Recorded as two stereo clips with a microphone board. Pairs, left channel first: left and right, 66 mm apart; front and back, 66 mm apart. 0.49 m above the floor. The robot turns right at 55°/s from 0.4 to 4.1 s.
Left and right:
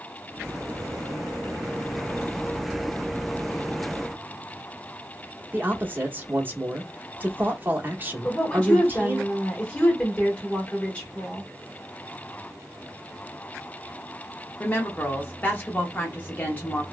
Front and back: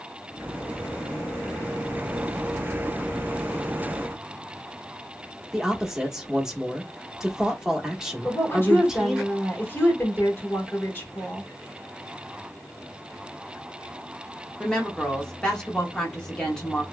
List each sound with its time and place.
5.5 s a man speaking: 105° right, 0.8 m
8.2 s a woman speaking: 30° left, 1.2 m
14.6 s a woman speaking: 65° left, 0.8 m